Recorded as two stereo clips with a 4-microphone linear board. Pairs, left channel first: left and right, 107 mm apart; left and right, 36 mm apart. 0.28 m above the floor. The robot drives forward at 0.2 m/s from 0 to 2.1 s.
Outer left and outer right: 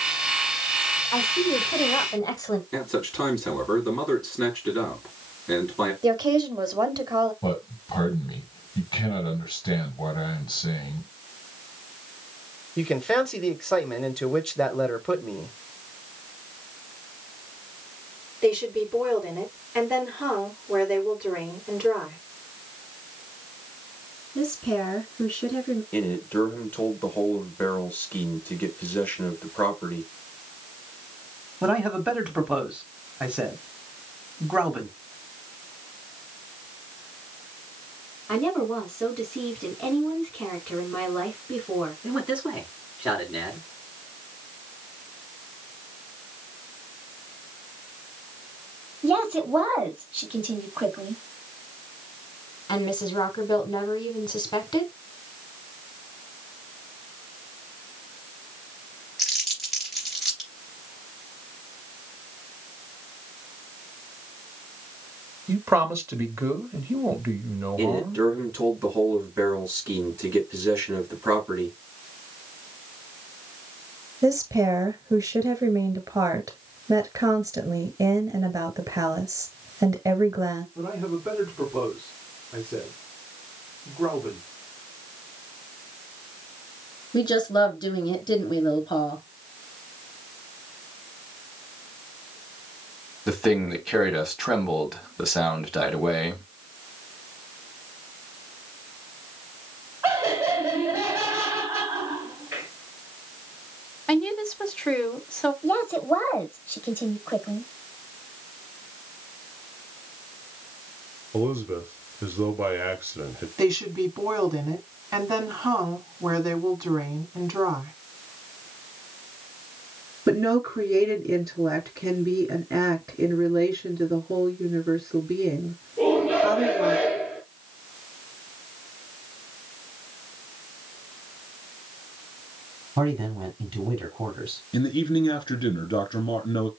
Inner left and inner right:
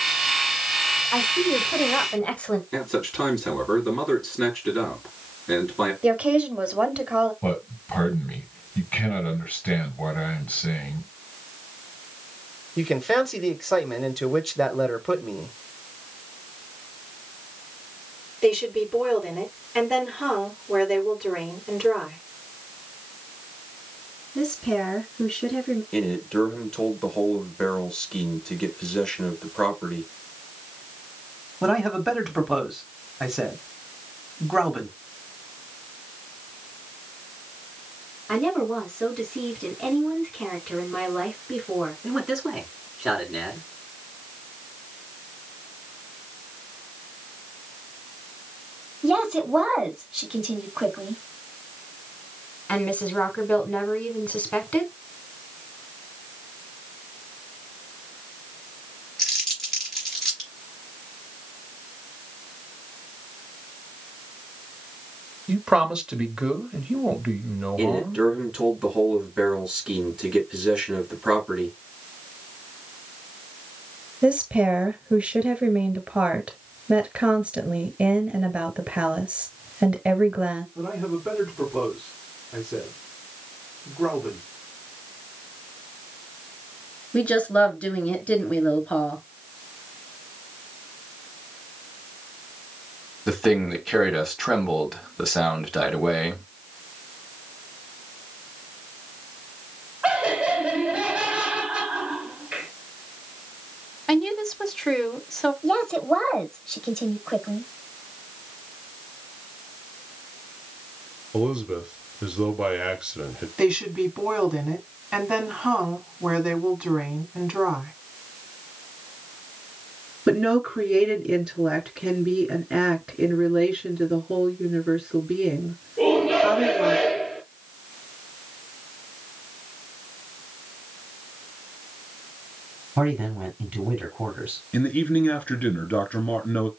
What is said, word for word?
I see you're putting up an excellent... At such times, however, the mother snatched it up, and by... The occasion was one to call... But, pardon me, you cannot understand what I am saying. You can fancy the excitement into which that letter put me. They should be boiled in it, and then hung where they will drain and dry. This pair, who should have... Rem in it, Durham told the whole of Beryl's scheme to get possession of the property. But I have a better to propose, I said. Gräuben. I never was so deceived in anyone's character in my life before. They went this way, shouted Ned. Yes, it was, she continued quickly. And Missus Rockerbilt never even suspected? You promised to be good, and he won't do you no harm. In it, Durham told the whole of Beryl's scheme to get possession of the property. This pair, who should have remained apart, met constantly in and about the palace, and every glance... But I have a better to propose, I said. Gräuben. We just loved doing it, didn't we, little Paul? The thing that carried us trembled. The sound died away. I knew this was true, so... Yes, it was, she continued quickly. Elizabeth, as though by accident, had... They should be boiled in it, and then hung where they will drain and dry. But no created intellect can be an act in relation to the whole universal being. Otherwise, party then went into winter quarters. In the evening after dinner, Doctor Martineau...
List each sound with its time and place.
1.1 s a woman speaking: 35° left (ahead or behind), 1.4 m
2.7 s a man speaking: 5° left (ahead or behind), 4.5 m
6.0 s a woman speaking: 40° right (ahead or behind), 1.1 m
7.4 s a man speaking: 35° left (ahead or behind), 2 m
12.8 s a man speaking: 5° left (ahead or behind), 0.9 m
18.4 s a woman speaking: 10° right (ahead or behind), 5 m
24.4 s a woman speaking: 10° left (ahead or behind), 4 m
25.9 s a man speaking: 15° left (ahead or behind), 1.5 m
31.6 s a man speaking: 10° right (ahead or behind), 1.4 m
38.3 s a woman speaking: 10° left (ahead or behind), 3 m
42.0 s a man speaking: 10° right (ahead or behind), 4.5 m
49.0 s a woman speaking: 15° right (ahead or behind), 1.9 m
52.7 s a woman speaking: 45° left (ahead or behind), 1.8 m
59.2 s crumpling: centre (ahead or behind), 3 m
65.5 s a man speaking: 25° right (ahead or behind), 1.1 m
67.8 s a man speaking: 20° right (ahead or behind), 3.5 m
74.2 s a woman speaking: 35° right (ahead or behind), 1.4 m
80.8 s a man speaking: 15° right (ahead or behind), 3 m
87.1 s a woman speaking: 45° left (ahead or behind), 1.7 m
93.3 s a man speaking: centre (ahead or behind), 2 m
100.0 s laughter: 25° right (ahead or behind), 1.7 m
104.1 s a woman speaking: 10° left (ahead or behind), 1.2 m
105.6 s a woman speaking: 15° left (ahead or behind), 1.5 m
111.3 s a man speaking: 25° right (ahead or behind), 1.4 m
113.6 s a woman speaking: 30° right (ahead or behind), 2.5 m
120.3 s a woman speaking: 30° right (ahead or behind), 3.5 m
126.0 s a shout: 10° right (ahead or behind), 4.5 m
133.0 s a man speaking: 40° right (ahead or behind), 1.9 m
134.7 s a man speaking: 45° left (ahead or behind), 1.5 m